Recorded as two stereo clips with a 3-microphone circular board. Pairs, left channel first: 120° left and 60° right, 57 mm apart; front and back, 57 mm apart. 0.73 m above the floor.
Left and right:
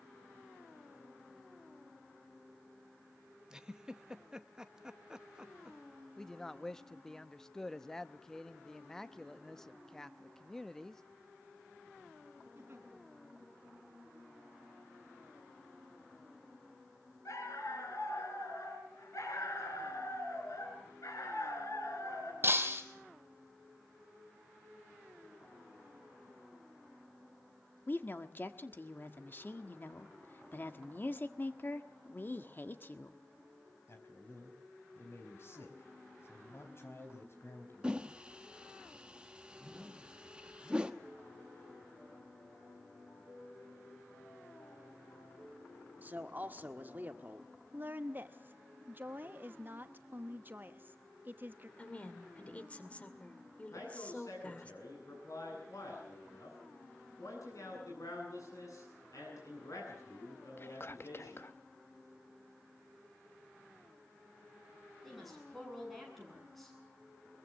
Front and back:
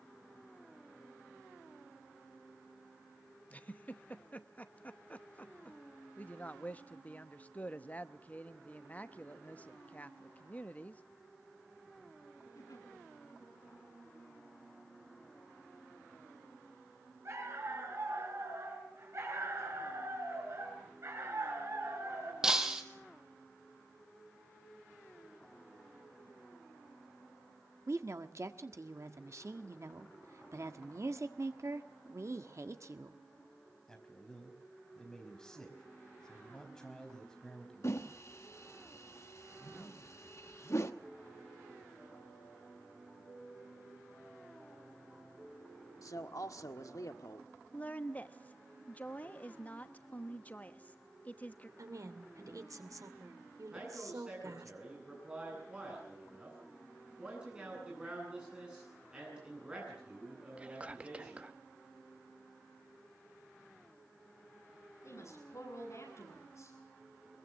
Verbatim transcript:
We do not wish to be understood as advocating the immaculateness of Catholic communities. We've no objection to you as a machine, you know, but as a music maker, we hate you. After a little, it made him sick, so he not tried the experiment again. So also was Leopold. Learn this. Joy is not only joyous. It is... Come in and eat some supper. You look so fast. Heiko's secretary replied quietly enough, pointing out the groundlessness and ingratitude of the accusation. They must have quarreled afterwards.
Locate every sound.
3.5 s a giggle: straight ahead, 0.8 m
6.2 s a man speaking: 45° left, 0.7 m
12.6 s a giggle: 10° right, 4 m
17.2 s a dog barking: 140° left, 4.5 m
22.4 s breaking glass: 100° right, 1.7 m
27.9 s a woman speaking: 170° left, 1.4 m
33.9 s a man speaking: 80° left, 4 m
37.8 s a whoosh: 10° left, 1.1 m
41.0 s a piano: 105° left, 7 m
46.0 s a man speaking: 5° right, 1.5 m
47.7 s a woman speaking: 45° right, 1.2 m
51.8 s a woman speaking: 175° right, 2 m
53.7 s a man speaking: 105° left, 9 m
60.6 s whispering: 125° left, 0.8 m
65.0 s a woman speaking: 35° left, 9 m